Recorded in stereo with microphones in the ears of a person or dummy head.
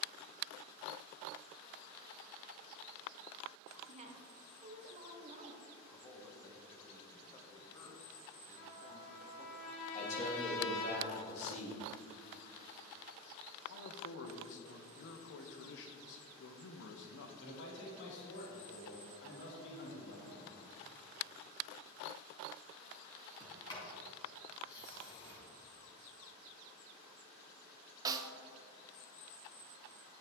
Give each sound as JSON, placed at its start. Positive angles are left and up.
{"t": 3.9, "sound": "a woman speaking", "side_deg": -40, "distance_m": 1.2}
{"t": 5.9, "sound": "a man speaking", "side_deg": 20, "distance_m": 1.3}
{"t": 8.6, "sound": "a trumpet", "side_deg": 60, "distance_m": 3.5}
{"t": 9.9, "sound": "a man speaking", "side_deg": 40, "distance_m": 3.0}
{"t": 13.7, "sound": "a man speaking", "side_deg": 65, "distance_m": 1.1}
{"t": 17.4, "sound": "a man speaking", "side_deg": 65, "distance_m": 2.5}
{"t": 23.4, "sound": "a sliding door", "side_deg": 20, "distance_m": 3.5}
{"t": 28.1, "sound": "a snare drum", "side_deg": -25, "distance_m": 0.6}